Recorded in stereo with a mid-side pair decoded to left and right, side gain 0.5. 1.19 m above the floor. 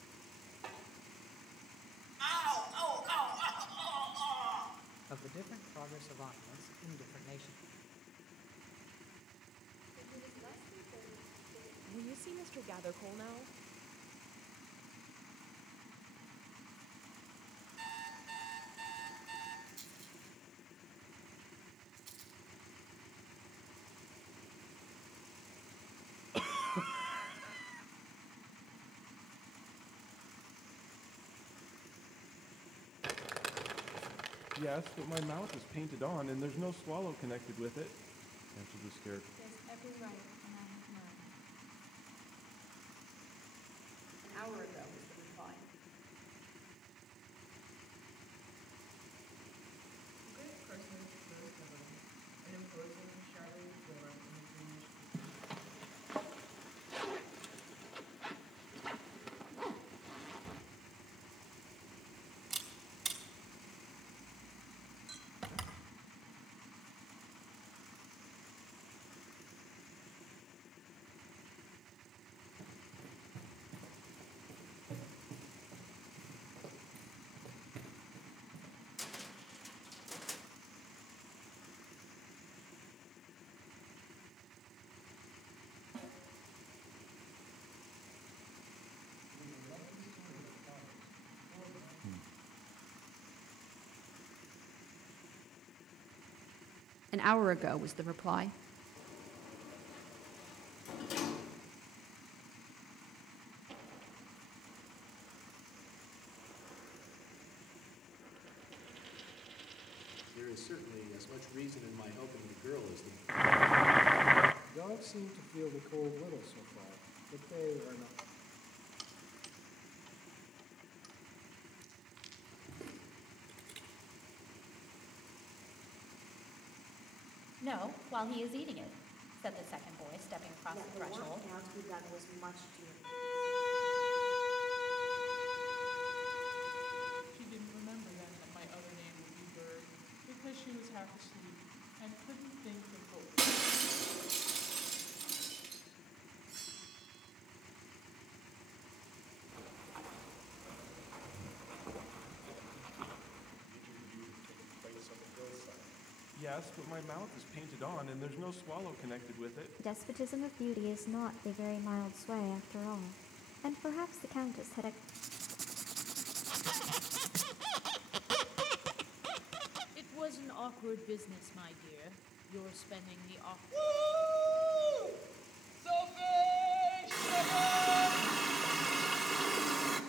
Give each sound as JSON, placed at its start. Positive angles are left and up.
{"t": 0.6, "sound": "a snare drum", "azimuth_deg": -55, "distance_m": 4.0}
{"t": 2.2, "sound": "a shout", "azimuth_deg": -65, "distance_m": 5.5}
{"t": 5.1, "sound": "a man speaking", "azimuth_deg": 50, "distance_m": 1.3}
{"t": 9.9, "sound": "a woman speaking", "azimuth_deg": -65, "distance_m": 5.0}
{"t": 11.9, "sound": "a woman speaking", "azimuth_deg": -65, "distance_m": 0.6}
{"t": 17.8, "sound": "an alarm clock", "azimuth_deg": -50, "distance_m": 9.0}
{"t": 19.7, "sound": "a rattle", "azimuth_deg": -60, "distance_m": 3.5}
{"t": 26.3, "sound": "a cough", "azimuth_deg": -20, "distance_m": 0.7}
{"t": 33.0, "sound": "crumpling", "azimuth_deg": -35, "distance_m": 2.0}
{"t": 34.6, "sound": "a man speaking", "azimuth_deg": 0, "distance_m": 0.7}
{"t": 39.4, "sound": "a woman speaking", "azimuth_deg": 60, "distance_m": 2.5}
{"t": 44.2, "sound": "a woman speaking", "azimuth_deg": -30, "distance_m": 4.0}
{"t": 50.3, "sound": "a woman speaking", "azimuth_deg": -35, "distance_m": 5.0}
{"t": 55.1, "sound": "a zipper", "azimuth_deg": -10, "distance_m": 1.4}
{"t": 60.4, "sound": "a camera shutter", "azimuth_deg": -35, "distance_m": 3.0}
{"t": 65.1, "sound": "a clink", "azimuth_deg": -30, "distance_m": 1.1}
{"t": 72.6, "sound": "running footsteps", "azimuth_deg": -65, "distance_m": 5.0}
{"t": 79.0, "sound": "a cupboard door", "azimuth_deg": 0, "distance_m": 0.8}
{"t": 85.9, "sound": "a snare drum", "azimuth_deg": -55, "distance_m": 5.5}
{"t": 89.3, "sound": "a man speaking", "azimuth_deg": -50, "distance_m": 5.5}
{"t": 92.0, "sound": "breathing", "azimuth_deg": -70, "distance_m": 0.6}
{"t": 97.1, "sound": "a woman speaking", "azimuth_deg": -65, "distance_m": 0.5}
{"t": 99.0, "sound": "a sliding door", "azimuth_deg": 65, "distance_m": 1.4}
{"t": 103.7, "sound": "a dropped coin", "azimuth_deg": -45, "distance_m": 4.0}
{"t": 110.3, "sound": "a man speaking", "azimuth_deg": 70, "distance_m": 2.5}
{"t": 113.3, "sound": "boiling", "azimuth_deg": 0, "distance_m": 0.6}
{"t": 114.6, "sound": "a man speaking", "azimuth_deg": 45, "distance_m": 1.8}
{"t": 118.2, "sound": "keys jangling", "azimuth_deg": -25, "distance_m": 3.0}
{"t": 121.8, "sound": "footsteps", "azimuth_deg": -50, "distance_m": 6.0}
{"t": 123.5, "sound": "crushing", "azimuth_deg": -55, "distance_m": 7.0}
{"t": 127.6, "sound": "a woman speaking", "azimuth_deg": 10, "distance_m": 2.5}
{"t": 130.7, "sound": "a woman speaking", "azimuth_deg": -45, "distance_m": 3.0}
{"t": 133.0, "sound": "a violin", "azimuth_deg": 25, "distance_m": 0.9}
{"t": 137.3, "sound": "a woman speaking", "azimuth_deg": 55, "distance_m": 2.5}
{"t": 143.4, "sound": "breaking glass", "azimuth_deg": -50, "distance_m": 5.5}
{"t": 146.5, "sound": "a bell", "azimuth_deg": -60, "distance_m": 1.7}
{"t": 149.5, "sound": "running footsteps", "azimuth_deg": -45, "distance_m": 6.5}
{"t": 153.7, "sound": "a man speaking", "azimuth_deg": -45, "distance_m": 4.5}
{"t": 156.4, "sound": "a man speaking", "azimuth_deg": 30, "distance_m": 1.5}
{"t": 159.8, "sound": "a woman speaking", "azimuth_deg": 60, "distance_m": 0.5}
{"t": 165.1, "sound": "writing", "azimuth_deg": -45, "distance_m": 0.6}
{"t": 166.5, "sound": "a squeak", "azimuth_deg": -45, "distance_m": 0.6}
{"t": 169.9, "sound": "a woman speaking", "azimuth_deg": 50, "distance_m": 0.8}
{"t": 173.7, "sound": "a shout", "azimuth_deg": -20, "distance_m": 3.0}
{"t": 177.1, "sound": "a running tap", "azimuth_deg": -25, "distance_m": 3.0}